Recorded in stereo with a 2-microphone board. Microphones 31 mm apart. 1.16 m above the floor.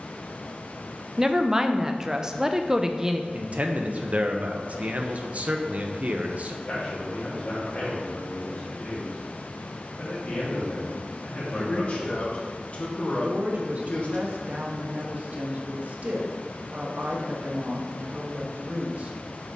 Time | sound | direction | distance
1.2 | a woman speaking | 20° right (ahead or behind) | 0.5 m
3.3 | a man speaking | 50° right (ahead or behind) | 0.6 m
6.6 | a man speaking | 50° left (ahead or behind) | 2 m
11.5 | a man speaking | 45° left (ahead or behind) | 1.5 m
13.2 | a woman speaking | 55° right (ahead or behind) | 1.1 m